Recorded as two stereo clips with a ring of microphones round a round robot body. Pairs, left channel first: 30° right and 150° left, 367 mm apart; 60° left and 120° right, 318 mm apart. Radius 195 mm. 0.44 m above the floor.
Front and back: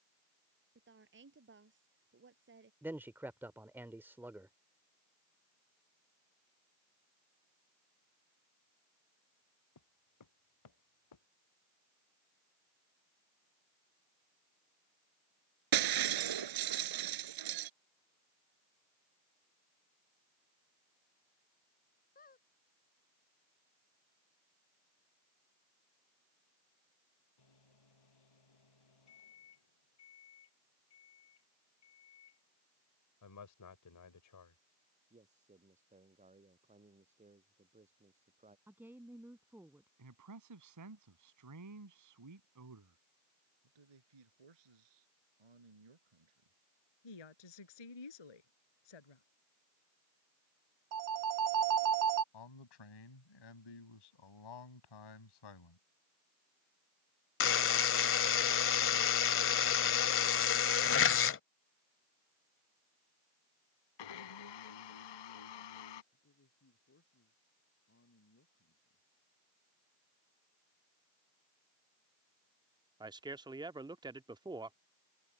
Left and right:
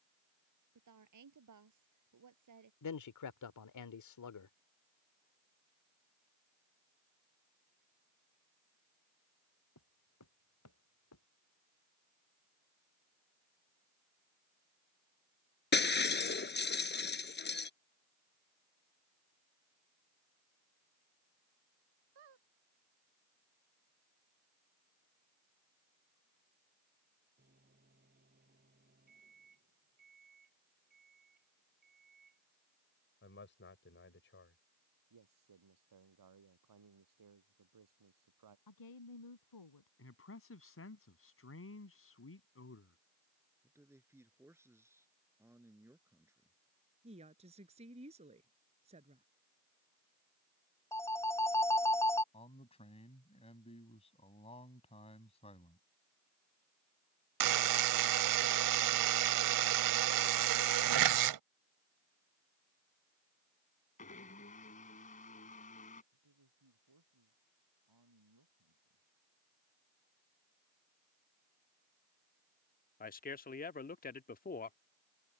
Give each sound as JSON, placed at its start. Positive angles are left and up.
{"t": 0.8, "sound": "a woman speaking", "azimuth_deg": -150}
{"t": 2.8, "sound": "a man speaking", "azimuth_deg": 65}
{"t": 9.8, "sound": "footsteps", "azimuth_deg": 10}
{"t": 15.7, "sound": "breaking glass", "azimuth_deg": 120}
{"t": 22.1, "sound": "a squeak", "azimuth_deg": -100}
{"t": 27.4, "sound": "a microwave", "azimuth_deg": -50}
{"t": 33.2, "sound": "a man speaking", "azimuth_deg": 5}
{"t": 35.1, "sound": "a man speaking", "azimuth_deg": -140}
{"t": 38.7, "sound": "a woman speaking", "azimuth_deg": 65}
{"t": 40.0, "sound": "a man speaking", "azimuth_deg": 110}
{"t": 43.6, "sound": "a man speaking", "azimuth_deg": 160}
{"t": 47.0, "sound": "a woman speaking", "azimuth_deg": -45}
{"t": 50.9, "sound": "a phone ringing", "azimuth_deg": 140}
{"t": 52.3, "sound": "a man speaking", "azimuth_deg": -15}
{"t": 57.4, "sound": "a buzzer", "azimuth_deg": -90}
{"t": 64.0, "sound": "a blender", "azimuth_deg": -10}
{"t": 66.1, "sound": "a man speaking", "azimuth_deg": -90}
{"t": 73.0, "sound": "a man speaking", "azimuth_deg": 85}